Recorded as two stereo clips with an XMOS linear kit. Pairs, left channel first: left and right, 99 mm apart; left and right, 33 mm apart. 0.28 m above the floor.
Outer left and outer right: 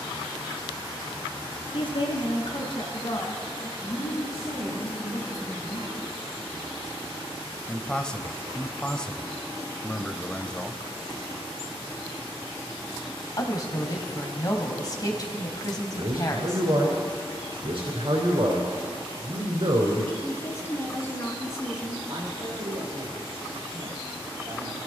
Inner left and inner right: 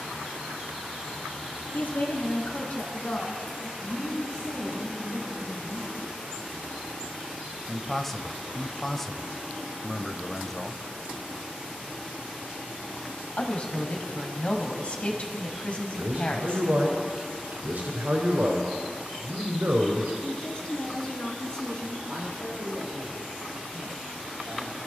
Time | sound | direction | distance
1.7 | a woman speaking | 60° left (ahead or behind) | 3 m
3.8 | a woman speaking | 35° left (ahead or behind) | 6.5 m
7.7 | a man speaking | 10° left (ahead or behind) | 0.9 m
13.4 | a woman speaking | 40° left (ahead or behind) | 2 m
16.0 | a man speaking | 60° right (ahead or behind) | 3.5 m
20.2 | a woman speaking | 25° left (ahead or behind) | 3 m
22.1 | a man speaking | 45° right (ahead or behind) | 5.5 m